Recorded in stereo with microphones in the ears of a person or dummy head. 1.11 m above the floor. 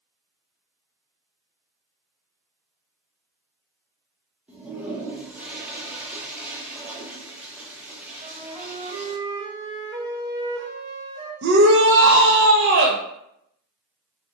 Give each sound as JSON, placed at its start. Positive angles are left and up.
{"t": 4.5, "sound": "a toilet flushing", "side_deg": -10, "distance_m": 0.7}
{"t": 8.2, "sound": "a flute", "side_deg": -20, "distance_m": 0.7}
{"t": 11.4, "sound": "a shout", "side_deg": -50, "distance_m": 0.7}